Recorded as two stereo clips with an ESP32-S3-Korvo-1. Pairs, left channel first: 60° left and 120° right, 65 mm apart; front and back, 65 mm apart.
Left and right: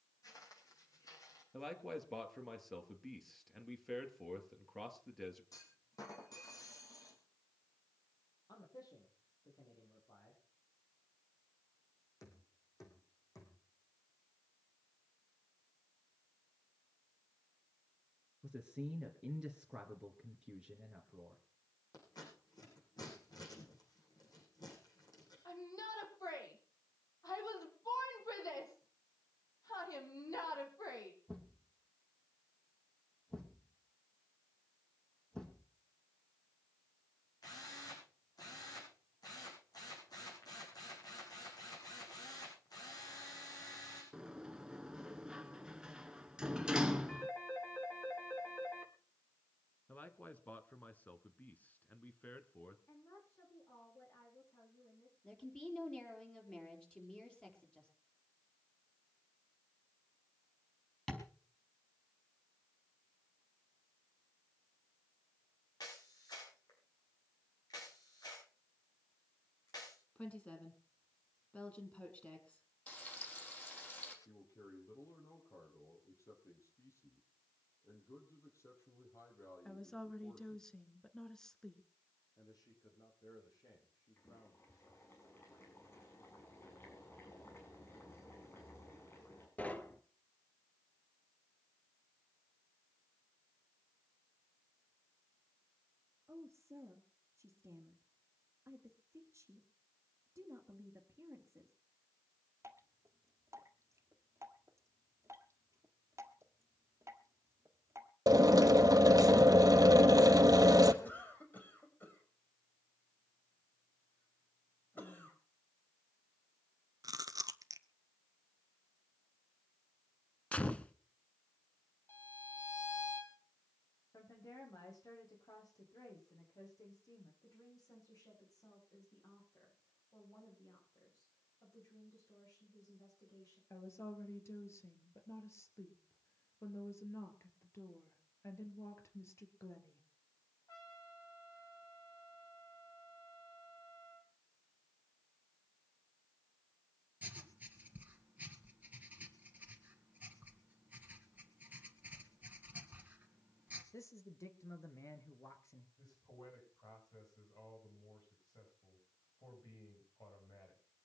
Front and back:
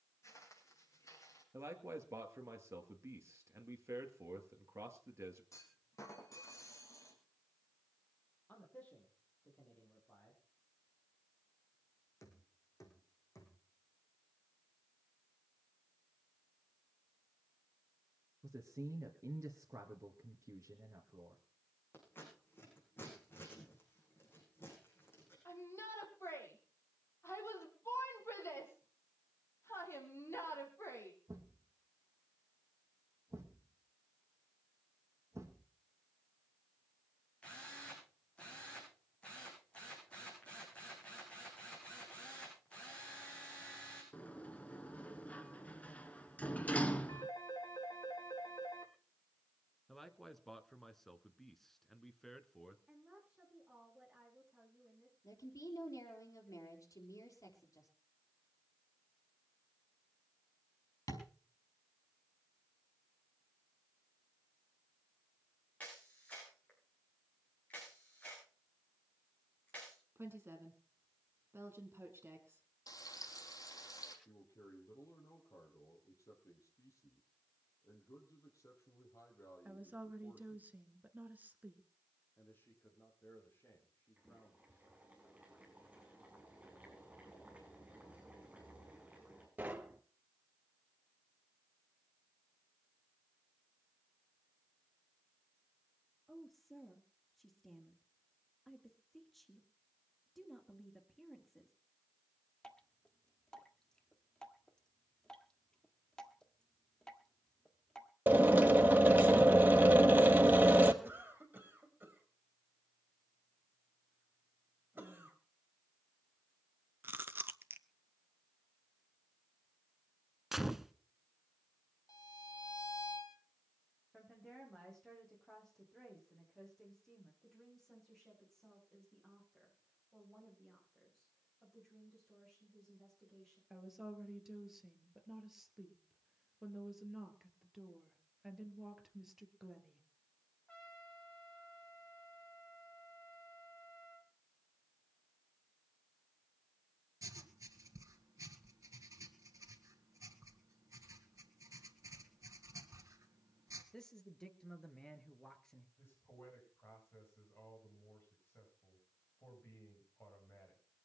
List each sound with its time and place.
0.2 s footsteps: 40° left, 6.5 m; by 1.4 s 35° left, 5.5 m
1.5 s a man speaking: 150° left, 2.5 m
5.5 s a clunk: 40° left, 3.5 m
8.5 s a man speaking: 65° left, 5.5 m
12.2 s knocking: 35° left, 4.5 m
18.4 s a man speaking: 170° left, 1.8 m
21.9 s scissors: 55° left, 8 m
25.4 s a shout: 45° left, 4.5 m
31.3 s a thud: 140° left, 2.5 m
37.4 s a drill: 70° left, 8 m
44.1 s a sliding door: 50° right, 1.0 m
47.1 s a phone ringing: 5° left, 5 m
49.9 s a man speaking: 80° left, 1.2 m
52.9 s a woman speaking: 100° left, 7.5 m
55.2 s a woman speaking: 10° right, 3.5 m
61.1 s tapping: 20° right, 4.5 m
65.8 s a camera shutter: 65° left, 8.5 m
70.2 s a woman speaking: 130° left, 4 m
72.9 s frying: straight ahead, 4 m
74.2 s a man speaking: 30° left, 4 m
79.7 s a woman speaking: 140° left, 1.4 m
82.4 s a man speaking: 55° left, 5.5 m
84.2 s boiling: 110° left, 7 m
89.6 s knocking: 125° left, 1.6 m
96.3 s a woman speaking: 85° right, 1.6 m
102.6 s dripping: 75° right, 1.4 m
108.3 s a drill: 120° right, 1.4 m
111.0 s a cough: 120° left, 4.5 m
117.0 s chewing: 125° right, 0.7 m
120.5 s a gunshot: 100° left, 0.8 m
122.1 s a violin: 10° left, 3.5 m
124.1 s a woman speaking: 85° left, 7 m
127.4 s a woman speaking: 85° left, 10 m
133.7 s a woman speaking: 95° left, 2.5 m
140.7 s a trumpet: 70° left, 4 m
147.2 s writing: 175° right, 2.0 m
153.9 s a man speaking: 80° left, 1.8 m
156.0 s a man speaking: 55° left, 9.5 m